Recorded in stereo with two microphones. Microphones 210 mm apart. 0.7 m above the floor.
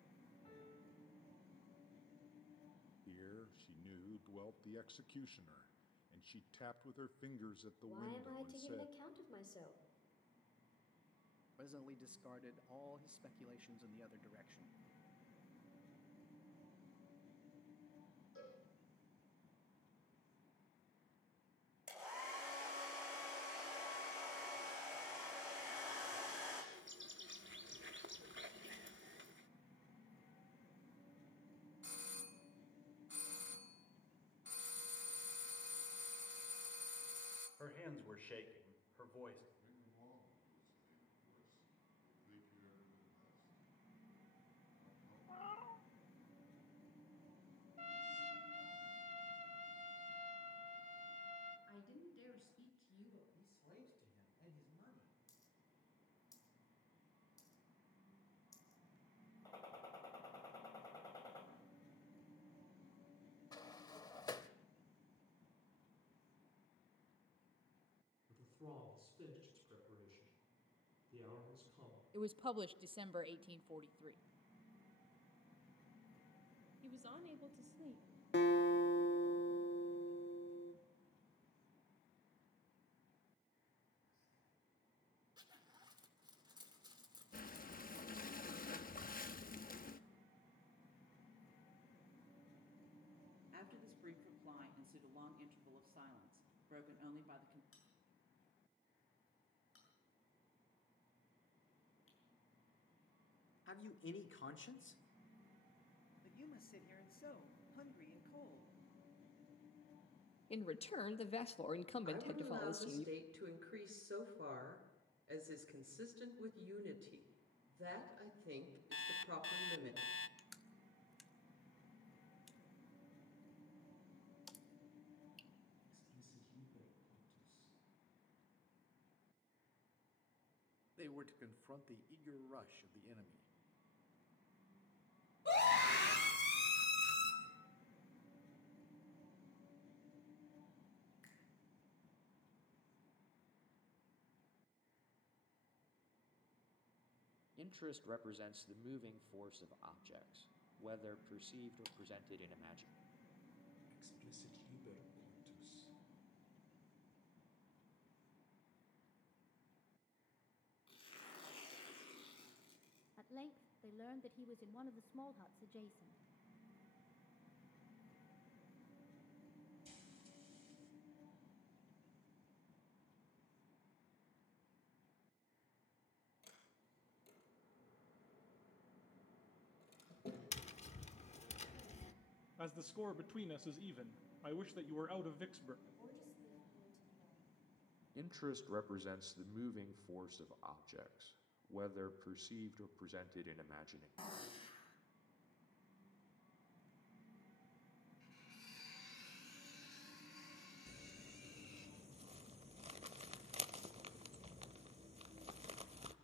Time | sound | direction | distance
0.5 | a piano | 25° left (ahead or behind) | 9 m
3.1 | a man speaking | 25° left (ahead or behind) | 0.7 m
7.9 | a woman speaking | 20° left (ahead or behind) | 2.5 m
11.6 | a man speaking | 5° right (ahead or behind) | 0.8 m
18.4 | a cowbell | 90° left | 8 m
21.9 | a hair dryer | 5° right (ahead or behind) | 7 m
26.7 | a bird | 65° right (ahead or behind) | 1.0 m
31.8 | a doorbell | 60° right (ahead or behind) | 2 m
37.6 | a man speaking | 10° left (ahead or behind) | 3.5 m
39.5 | a man speaking | 40° left (ahead or behind) | 6.5 m
45.3 | a cat meowing | 30° left (ahead or behind) | 0.6 m
47.8 | a trumpet | 35° right (ahead or behind) | 1.9 m
51.7 | a woman speaking | 75° left (ahead or behind) | 7.5 m
53.3 | a man speaking | 50° left (ahead or behind) | 5 m
55.3 | a dropped coin | 15° left (ahead or behind) | 3.5 m
59.5 | a gunshot | 15° left (ahead or behind) | 5 m
63.5 | a sliding door | 20° left (ahead or behind) | 0.9 m
68.3 | a man speaking | 20° right (ahead or behind) | 5.5 m
72.1 | a woman speaking | 25° right (ahead or behind) | 0.5 m
76.8 | a woman speaking | 35° right (ahead or behind) | 1.3 m
78.3 | a guitar | 60° left (ahead or behind) | 1.5 m
84.0 | whispering | 85° left | 4 m
85.4 | a zipper | 20° right (ahead or behind) | 2.5 m
87.3 | breathing | 40° left (ahead or behind) | 1.0 m
93.5 | a woman speaking | 45° right (ahead or behind) | 1.7 m
97.7 | a bell | 85° left | 7 m
103.7 | a man speaking | 65° left (ahead or behind) | 1.5 m
106.2 | a man speaking | 45° left (ahead or behind) | 1.4 m
110.5 | a man speaking | 30° left (ahead or behind) | 0.8 m
112.0 | a woman speaking | 70° right (ahead or behind) | 3 m
118.9 | an alarm clock | 75° left (ahead or behind) | 0.6 m
120.4 | crushing | centre (ahead or behind) | 1.0 m
125.8 | a woman speaking | 80° left | 6.5 m
131.0 | a man speaking | 10° right (ahead or behind) | 1.3 m
135.4 | a scream | 60° left (ahead or behind) | 5.5 m
141.2 | a finger snap | 65° left (ahead or behind) | 6 m
147.6 | a man speaking | 25° right (ahead or behind) | 0.9 m
151.8 | a clap | 45° right (ahead or behind) | 1.0 m
153.9 | a woman speaking | 60° left (ahead or behind) | 2.5 m
160.9 | tearing paper | 25° left (ahead or behind) | 6.5 m
163.2 | a woman speaking | 10° left (ahead or behind) | 0.7 m
169.8 | frying | 30° right (ahead or behind) | 4 m
176.4 | a sliding door | 50° left (ahead or behind) | 6.5 m
180.5 | tapping | 30° left (ahead or behind) | 0.9 m
182.6 | a man speaking | 5° right (ahead or behind) | 0.8 m
185.8 | a woman speaking | 15° left (ahead or behind) | 5 m
188.2 | a man speaking | 20° right (ahead or behind) | 1.1 m
194.2 | a gunshot | 25° left (ahead or behind) | 2.5 m
198.2 | cutlery clinking | centre (ahead or behind) | 7.5 m
200.9 | crumpling | 30° right (ahead or behind) | 0.9 m